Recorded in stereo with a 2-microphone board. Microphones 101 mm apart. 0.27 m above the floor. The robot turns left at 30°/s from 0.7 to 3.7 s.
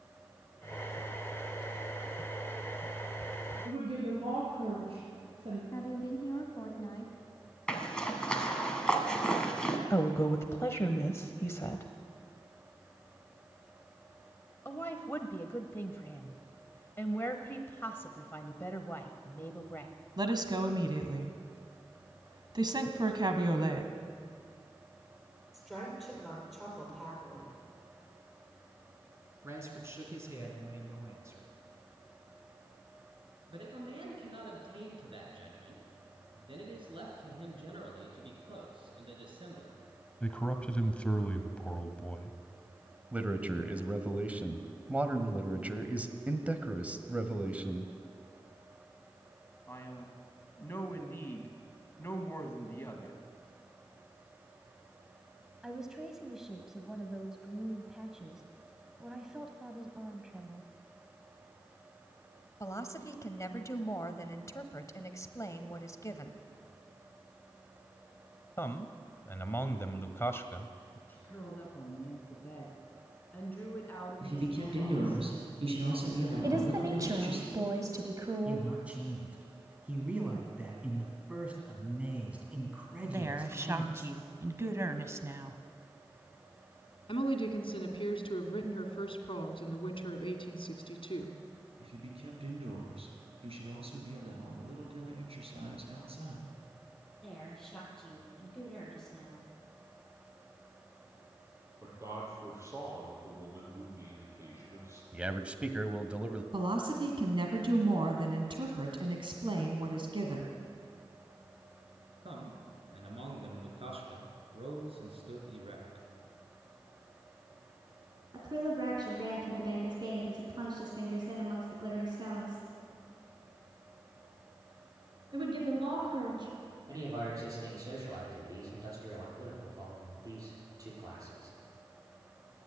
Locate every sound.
3.6 s a woman speaking: 65° right (ahead or behind), 4.5 m
5.7 s a woman speaking: 35° left (ahead or behind), 2.5 m
7.7 s a zipper: 10° left (ahead or behind), 2.5 m
9.9 s a woman speaking: 30° left (ahead or behind), 1.1 m
14.7 s a woman speaking: 25° left (ahead or behind), 1.1 m
20.2 s a woman speaking: 45° right (ahead or behind), 1.7 m
25.5 s a woman speaking: centre (ahead or behind), 6.5 m
29.4 s a man speaking: 30° right (ahead or behind), 2.5 m
33.5 s a man speaking: 60° right (ahead or behind), 4.5 m
40.2 s a man speaking: 10° left (ahead or behind), 1.3 m
43.1 s a man speaking: 15° right (ahead or behind), 1.4 m
49.7 s a man speaking: 20° left (ahead or behind), 2.5 m
55.6 s a woman speaking: 5° right (ahead or behind), 1.3 m
62.6 s a woman speaking: 30° left (ahead or behind), 1.3 m
68.6 s a man speaking: 25° left (ahead or behind), 1.2 m
71.1 s a woman speaking: 20° left (ahead or behind), 3 m
74.2 s a man speaking: 70° right (ahead or behind), 5.5 m
76.4 s a woman speaking: 40° right (ahead or behind), 1.4 m
78.5 s a man speaking: 15° right (ahead or behind), 2.5 m
83.1 s a woman speaking: 30° right (ahead or behind), 1.4 m
87.1 s a woman speaking: 60° left (ahead or behind), 2.5 m
91.8 s a man speaking: 75° right (ahead or behind), 5 m
97.2 s a woman speaking: 5° left (ahead or behind), 8.5 m
101.8 s a man speaking: 30° right (ahead or behind), 7 m
105.1 s a man speaking: 15° right (ahead or behind), 1.3 m
106.5 s a woman speaking: 60° right (ahead or behind), 2 m
112.2 s a man speaking: 70° right (ahead or behind), 4.5 m
118.3 s a woman speaking: 45° right (ahead or behind), 3.5 m
125.3 s a woman speaking: 50° right (ahead or behind), 5 m
126.9 s a man speaking: 35° right (ahead or behind), 9.5 m